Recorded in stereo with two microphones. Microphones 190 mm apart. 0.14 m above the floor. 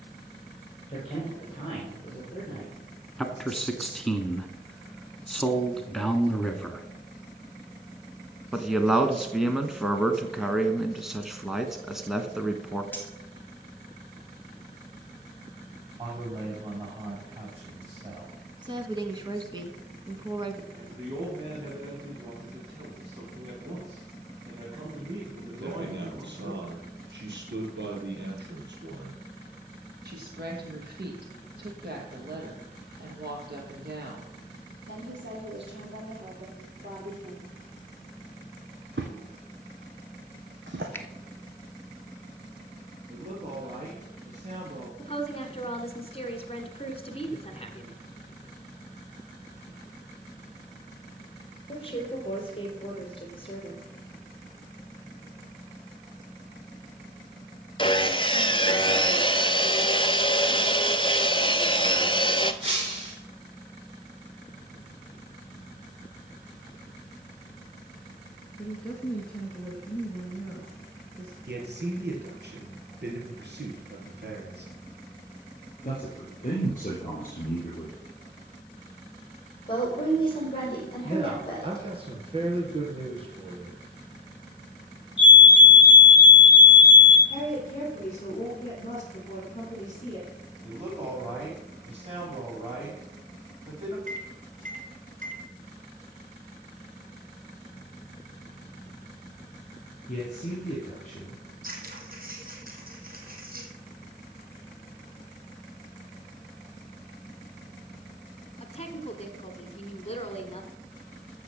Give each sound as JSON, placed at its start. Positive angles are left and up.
{"t": 0.9, "sound": "a man speaking", "side_deg": 30, "distance_m": 3.5}
{"t": 3.2, "sound": "a man speaking", "side_deg": 0, "distance_m": 1.2}
{"t": 8.5, "sound": "a man speaking", "side_deg": 0, "distance_m": 1.1}
{"t": 12.9, "sound": "cutlery clinking", "side_deg": 10, "distance_m": 1.9}
{"t": 16.0, "sound": "a man speaking", "side_deg": -30, "distance_m": 7.0}
{"t": 18.6, "sound": "a woman speaking", "side_deg": -25, "distance_m": 1.2}
{"t": 20.7, "sound": "a man speaking", "side_deg": -30, "distance_m": 6.0}
{"t": 25.6, "sound": "a man speaking", "side_deg": -70, "distance_m": 3.5}
{"t": 30.1, "sound": "a woman speaking", "side_deg": -60, "distance_m": 3.5}
{"t": 34.9, "sound": "a woman speaking", "side_deg": -70, "distance_m": 5.0}
{"t": 39.0, "sound": "a thud", "side_deg": -80, "distance_m": 2.0}
{"t": 40.9, "sound": "a finger snap", "side_deg": 10, "distance_m": 1.0}
{"t": 43.1, "sound": "a man speaking", "side_deg": -45, "distance_m": 3.0}
{"t": 45.0, "sound": "a woman speaking", "side_deg": 30, "distance_m": 1.4}
{"t": 51.7, "sound": "a woman speaking", "side_deg": 30, "distance_m": 3.5}
{"t": 57.8, "sound": "sawing", "side_deg": 25, "distance_m": 0.6}
{"t": 62.6, "sound": "breaking glass", "side_deg": -30, "distance_m": 3.5}
{"t": 68.6, "sound": "a woman speaking", "side_deg": 5, "distance_m": 1.8}
{"t": 71.5, "sound": "a man speaking", "side_deg": -65, "distance_m": 3.5}
{"t": 75.8, "sound": "a man speaking", "side_deg": 40, "distance_m": 4.0}
{"t": 79.7, "sound": "a woman speaking", "side_deg": 25, "distance_m": 5.5}
{"t": 81.0, "sound": "a man speaking", "side_deg": -30, "distance_m": 3.5}
{"t": 85.2, "sound": "a fire alarm", "side_deg": 25, "distance_m": 3.5}
{"t": 87.3, "sound": "a woman speaking", "side_deg": 35, "distance_m": 5.5}
{"t": 90.6, "sound": "a man speaking", "side_deg": -30, "distance_m": 6.5}
{"t": 94.1, "sound": "a microwave", "side_deg": -45, "distance_m": 1.4}
{"t": 100.1, "sound": "a man speaking", "side_deg": 40, "distance_m": 4.0}
{"t": 101.6, "sound": "scissors", "side_deg": -50, "distance_m": 2.5}
{"t": 108.6, "sound": "a woman speaking", "side_deg": 35, "distance_m": 1.2}